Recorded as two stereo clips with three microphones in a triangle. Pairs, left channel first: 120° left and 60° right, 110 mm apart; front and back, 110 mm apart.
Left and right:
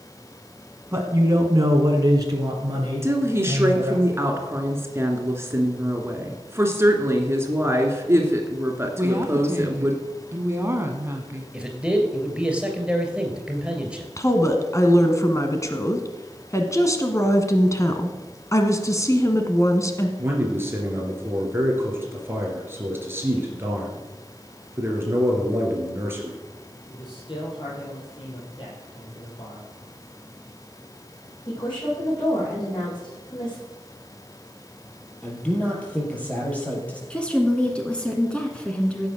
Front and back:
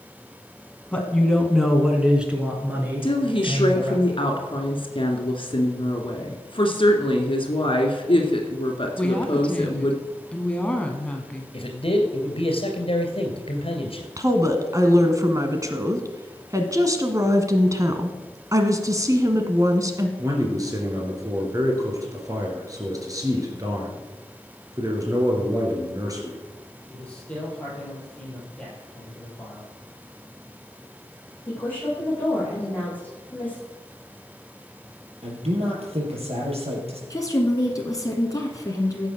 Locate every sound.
0.9 s a man speaking: 55° right, 1.6 m; by 4.0 s 110° right, 4 m
3.0 s a woman speaking: straight ahead, 2 m
9.0 s a woman speaking: 60° right, 1.3 m
11.5 s a man speaking: 20° left, 2.5 m
14.2 s a woman speaking: 155° left, 1.3 m
20.2 s a man speaking: 125° right, 3 m
26.9 s a man speaking: 80° left, 6 m
31.5 s a woman speaking: 75° left, 7.5 m
35.2 s a man speaking: 165° right, 5 m
37.1 s a woman speaking: 40° left, 1.5 m